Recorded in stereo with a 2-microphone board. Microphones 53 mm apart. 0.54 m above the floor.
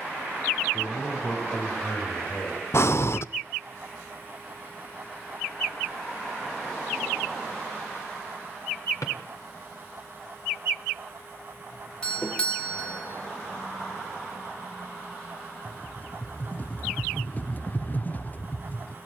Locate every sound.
0.7 s a man speaking: 65° left (ahead or behind), 6 m
2.7 s breathing: 55° left (ahead or behind), 0.6 m
9.0 s a drawer: 80° left, 3 m
12.0 s a doorbell: 20° left (ahead or behind), 2.5 m
15.7 s a rattle: 35° left (ahead or behind), 0.6 m